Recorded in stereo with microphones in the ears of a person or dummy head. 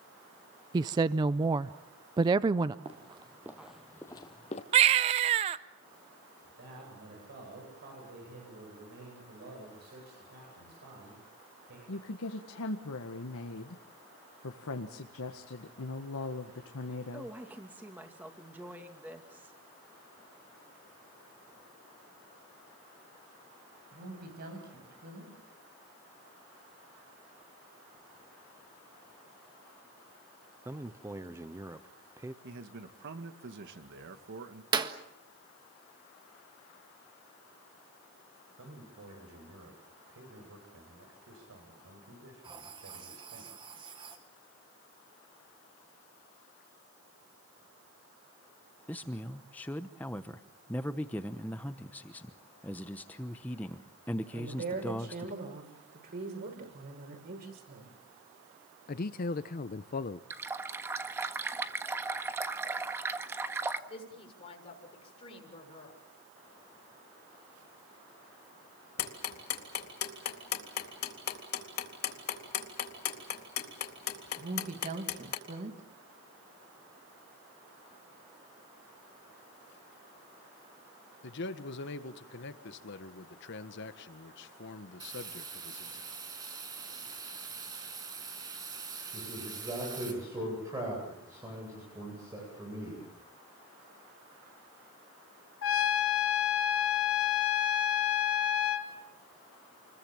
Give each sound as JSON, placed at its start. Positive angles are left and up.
{"t": 0.7, "sound": "a woman speaking", "side_deg": -20, "distance_m": 0.5}
{"t": 2.9, "sound": "running footsteps", "side_deg": -30, "distance_m": 2.5}
{"t": 4.7, "sound": "a baby crying", "side_deg": -30, "distance_m": 0.7}
{"t": 6.4, "sound": "a man speaking", "side_deg": -55, "distance_m": 9.5}
{"t": 11.9, "sound": "a woman speaking", "side_deg": 75, "distance_m": 1.8}
{"t": 17.1, "sound": "a woman speaking", "side_deg": -5, "distance_m": 2.5}
{"t": 23.9, "sound": "a woman speaking", "side_deg": -50, "distance_m": 10.0}
{"t": 30.6, "sound": "a man speaking", "side_deg": -10, "distance_m": 1.1}
{"t": 32.4, "sound": "a man speaking", "side_deg": -60, "distance_m": 2.0}
{"t": 34.7, "sound": "a clap", "side_deg": -20, "distance_m": 1.7}
{"t": 38.6, "sound": "a man speaking", "side_deg": -75, "distance_m": 7.5}
{"t": 42.4, "sound": "writing", "side_deg": -20, "distance_m": 1.7}
{"t": 48.9, "sound": "a man speaking", "side_deg": 10, "distance_m": 1.1}
{"t": 54.3, "sound": "a woman speaking", "side_deg": -50, "distance_m": 6.5}
{"t": 58.9, "sound": "a man speaking", "side_deg": 45, "distance_m": 0.8}
{"t": 60.3, "sound": "a running tap", "side_deg": -15, "distance_m": 1.3}
{"t": 63.9, "sound": "a woman speaking", "side_deg": 30, "distance_m": 7.0}
{"t": 69.0, "sound": "ticking", "side_deg": 50, "distance_m": 3.5}
{"t": 74.4, "sound": "a woman speaking", "side_deg": -40, "distance_m": 2.5}
{"t": 81.2, "sound": "a man speaking", "side_deg": 60, "distance_m": 1.7}
{"t": 85.0, "sound": "frying", "side_deg": -20, "distance_m": 5.5}
{"t": 89.1, "sound": "a man speaking", "side_deg": -15, "distance_m": 9.5}
{"t": 95.6, "sound": "a trumpet", "side_deg": 70, "distance_m": 1.8}